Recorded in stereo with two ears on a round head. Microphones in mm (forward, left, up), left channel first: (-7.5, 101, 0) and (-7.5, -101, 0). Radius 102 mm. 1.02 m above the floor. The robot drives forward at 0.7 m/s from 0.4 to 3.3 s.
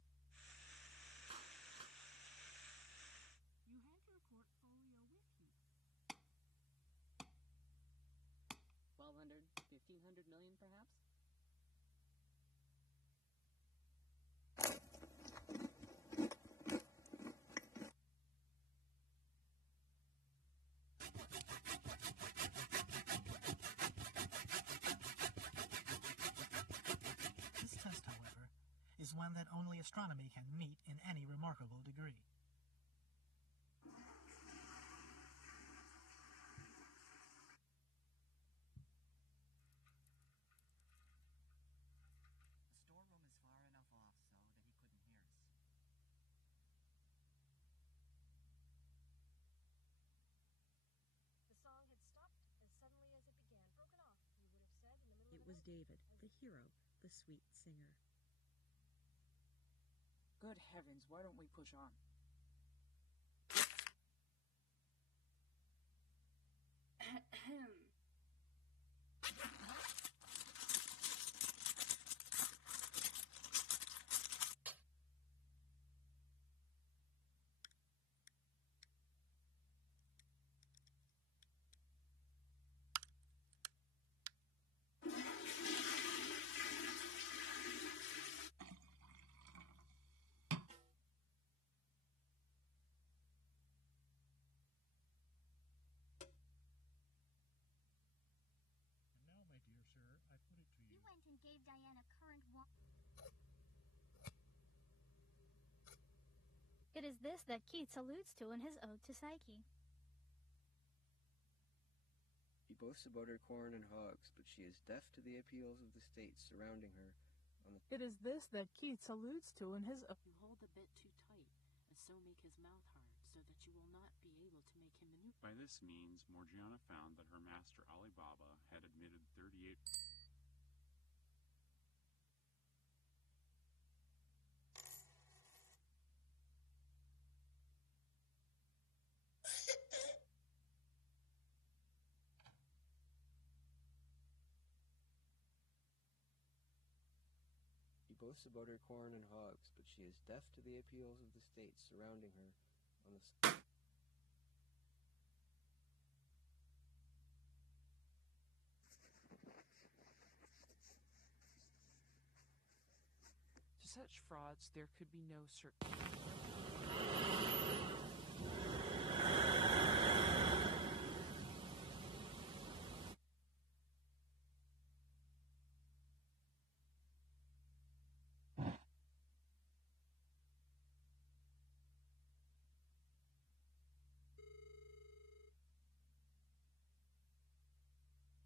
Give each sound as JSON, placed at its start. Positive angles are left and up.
{"t": 1.3, "sound": "a clap", "side_deg": -25}
{"t": 3.7, "sound": "a woman speaking", "side_deg": -85}
{"t": 6.1, "sound": "an alarm", "side_deg": 0}
{"t": 9.0, "sound": "a man speaking", "side_deg": -20}
{"t": 14.6, "sound": "chewing", "side_deg": 15}
{"t": 21.0, "sound": "sawing", "side_deg": -35}
{"t": 27.6, "sound": "a man speaking", "side_deg": -85}
{"t": 33.8, "sound": "a toilet flushing", "side_deg": 75}
{"t": 36.6, "sound": "a thud", "side_deg": 65}
{"t": 39.6, "sound": "a rattle", "side_deg": 85}
{"t": 42.7, "sound": "a man speaking", "side_deg": -50}
{"t": 51.5, "sound": "a woman speaking", "side_deg": 85}
{"t": 55.3, "sound": "a woman speaking", "side_deg": 45}
{"t": 60.4, "sound": "a woman speaking", "side_deg": 20}
{"t": 63.5, "sound": "crumpling", "side_deg": 60}
{"t": 67.0, "sound": "throat clearing", "side_deg": -45}
{"t": 69.2, "sound": "a zipper", "side_deg": 55}
{"t": 74.7, "sound": "hammering", "side_deg": -5}
{"t": 77.6, "sound": "a crack", "side_deg": 35}
{"t": 83.0, "sound": "a crack", "side_deg": -70}
{"t": 85.0, "sound": "a toilet flushing", "side_deg": 50}
{"t": 88.6, "sound": "a clink", "side_deg": -70}
{"t": 90.7, "sound": "a snare drum", "side_deg": -30}
{"t": 96.2, "sound": "tapping", "side_deg": 30}
{"t": 99.1, "sound": "a man speaking", "side_deg": 45}
{"t": 100.9, "sound": "a woman speaking", "side_deg": 70}
{"t": 102.8, "sound": "scissors", "side_deg": 65}
{"t": 107.0, "sound": "a woman speaking", "side_deg": 5}
{"t": 112.7, "sound": "a man speaking", "side_deg": 40}
{"t": 117.9, "sound": "a woman speaking", "side_deg": 15}
{"t": 120.2, "sound": "a woman speaking", "side_deg": 75}
{"t": 125.4, "sound": "a man speaking", "side_deg": 60}
{"t": 129.9, "sound": "a bicycle bell", "side_deg": -85}
{"t": 134.8, "sound": "a dropped coin", "side_deg": 10}
{"t": 139.4, "sound": "a baby crying", "side_deg": 75}
{"t": 142.4, "sound": "a microwave", "side_deg": -80}
{"t": 148.1, "sound": "a man speaking", "side_deg": 25}
{"t": 153.4, "sound": "a pop", "side_deg": -50}
{"t": 158.8, "sound": "a squeak", "side_deg": 35}
{"t": 163.8, "sound": "a woman speaking", "side_deg": 0}
{"t": 165.8, "sound": "breathing", "side_deg": -20}
{"t": 178.6, "sound": "a thud", "side_deg": -30}
{"t": 184.4, "sound": "a phone ringing", "side_deg": 90}